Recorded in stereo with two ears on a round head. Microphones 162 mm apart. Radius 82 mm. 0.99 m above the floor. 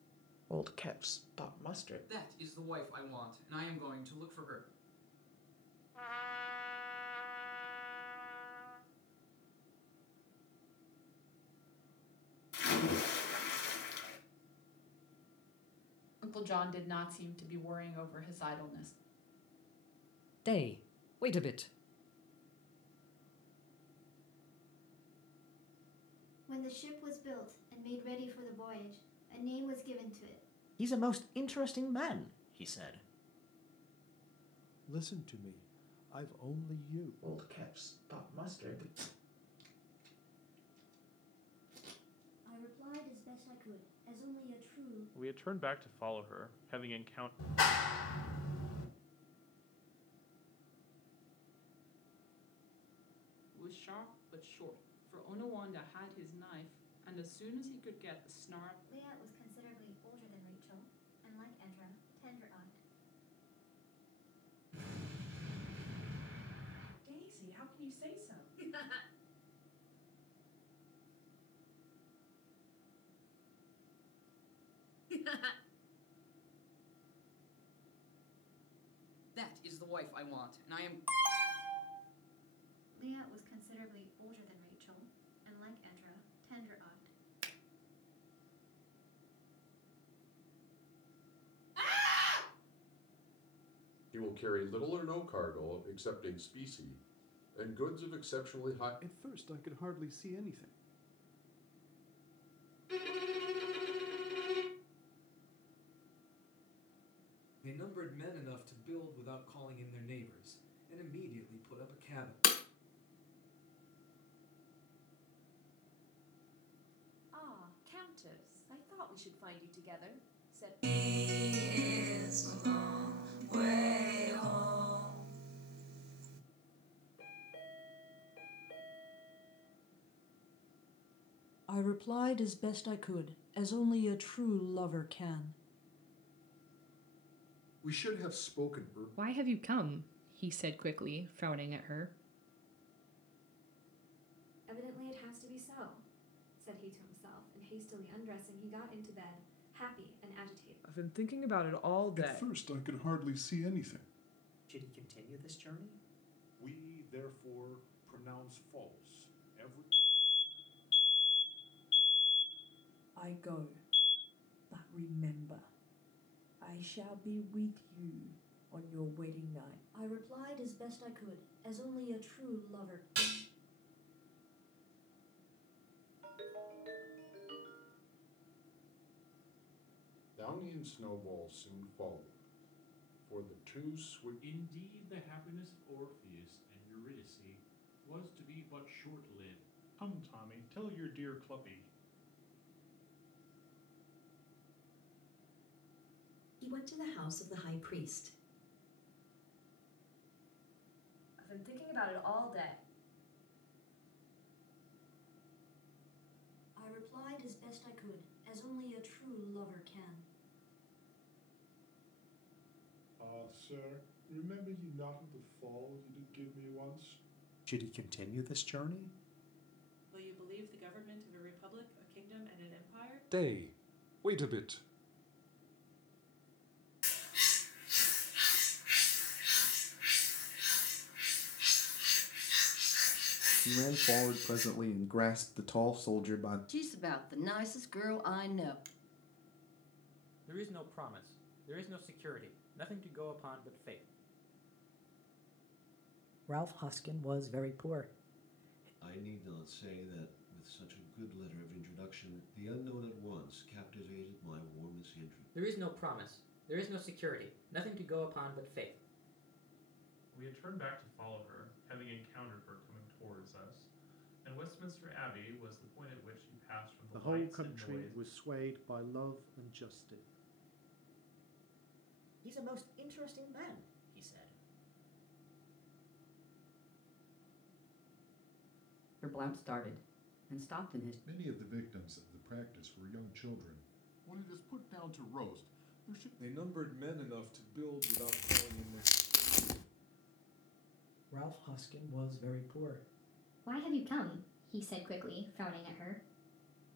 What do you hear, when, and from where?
0.5 s a woman speaking: 15° right (ahead or behind), 0.7 m; by 2.0 s 50° left (ahead or behind), 1.5 m
2.1 s a man speaking: 70° right (ahead or behind), 3 m
6.0 s a trumpet: 5° left (ahead or behind), 0.8 m
12.5 s a splash: 70° left (ahead or behind), 2.5 m
16.2 s a woman speaking: 55° left (ahead or behind), 2.5 m
20.4 s a man speaking: 30° left (ahead or behind), 0.5 m
26.5 s a woman speaking: 45° left (ahead or behind), 2 m
30.8 s a man speaking: 5° left (ahead or behind), 0.7 m
34.9 s a man speaking: 25° left (ahead or behind), 0.6 m
37.2 s a woman speaking: 35° right (ahead or behind), 4 m
39.0 s tape being pulled: 45° right (ahead or behind), 2 m
42.5 s a woman speaking: 45° right (ahead or behind), 1.8 m
45.1 s a man speaking: 5° left (ahead or behind), 0.6 m
47.4 s a clap: 80° left, 3 m
53.5 s a woman speaking: 60° left (ahead or behind), 2.0 m
58.8 s a woman speaking: 85° left, 4 m
64.7 s an explosion: 65° right (ahead or behind), 5 m
67.0 s a woman speaking: 55° right (ahead or behind), 4.5 m
68.6 s laughter: 70° left (ahead or behind), 3 m
75.1 s laughter: 70° left (ahead or behind), 1.2 m
79.4 s a man speaking: 65° left (ahead or behind), 1.2 m
81.1 s an alarm: 10° right (ahead or behind), 1.0 m
82.9 s a woman speaking: 70° right (ahead or behind), 2.0 m
87.4 s a finger snap: 80° right, 1.1 m
91.8 s a scream: 60° right (ahead or behind), 4 m
94.1 s a man speaking: 30° left (ahead or behind), 2 m
99.0 s a man speaking: 10° right (ahead or behind), 0.8 m
102.9 s a violin: centre (ahead or behind), 2.5 m
107.6 s a man speaking: 50° left (ahead or behind), 3 m
112.4 s breaking glass: 50° left (ahead or behind), 1.6 m
117.3 s a woman speaking: 20° right (ahead or behind), 1.9 m
120.8 s a guitar: 60° right (ahead or behind), 0.8 m
127.2 s a chime: 75° left (ahead or behind), 4.5 m
131.7 s a woman speaking: 25° left (ahead or behind), 0.7 m
137.8 s a man speaking: 65° left (ahead or behind), 2 m
139.2 s a woman speaking: 45° right (ahead or behind), 0.5 m
144.7 s a woman speaking: 40° right (ahead or behind), 3 m
150.8 s a woman speaking: 60° left (ahead or behind), 0.5 m
152.2 s a man speaking: 45° left (ahead or behind), 1.2 m
154.7 s a man speaking: centre (ahead or behind), 2 m
156.6 s a man speaking: 40° left (ahead or behind), 1.8 m
159.9 s a fire alarm: 30° left (ahead or behind), 1.5 m
163.2 s a woman speaking: 15° right (ahead or behind), 1.4 m
169.9 s a woman speaking: 20° right (ahead or behind), 2.5 m
173.2 s dishes clattering: 60° right (ahead or behind), 4 m
176.2 s a ringtone: 35° right (ahead or behind), 3 m
180.4 s a man speaking: 35° left (ahead or behind), 2 m
184.4 s a man speaking: 60° left (ahead or behind), 2.5 m
190.0 s a man speaking: centre (ahead or behind), 2.0 m
196.6 s a woman speaking: 60° left (ahead or behind), 2.5 m
201.4 s a woman speaking: 85° left, 5 m
206.8 s a woman speaking: 55° left (ahead or behind), 3.5 m
213.2 s a man speaking: 40° right (ahead or behind), 3 m
217.7 s a man speaking: 30° left (ahead or behind), 0.8 m
220.1 s a woman speaking: 40° right (ahead or behind), 2.5 m
223.3 s a man speaking: 25° right (ahead or behind), 0.7 m
227.0 s a bird: 60° left (ahead or behind), 3 m
233.7 s a man speaking: 30° left (ahead or behind), 0.6 m
236.7 s a woman speaking: 55° left (ahead or behind), 1.2 m
238.8 s a finger snap: 50° right (ahead or behind), 0.9 m
240.5 s a man speaking: 10° right (ahead or behind), 1.1 m
246.5 s a man speaking: 15° right (ahead or behind), 0.7 m
249.0 s a man speaking: 55° left (ahead or behind), 3.5 m
255.6 s a man speaking: 50° right (ahead or behind), 1.4 m
260.3 s a man speaking: 75° left (ahead or behind), 4.5 m
267.1 s a man speaking: 75° right (ahead or behind), 0.6 m
272.4 s a man speaking: 55° right (ahead or behind), 1.0 m
279.2 s a man speaking: 10° left (ahead or behind), 1.7 m
281.3 s a man speaking: 65° right (ahead or behind), 0.9 m
284.3 s a man speaking: 30° left (ahead or behind), 1.4 m
286.4 s a man speaking: 20° right (ahead or behind), 2.0 m
288.0 s tearing paper: 20° left (ahead or behind), 0.7 m
291.3 s a man speaking: 55° left (ahead or behind), 1.5 m
293.7 s a woman speaking: centre (ahead or behind), 1.9 m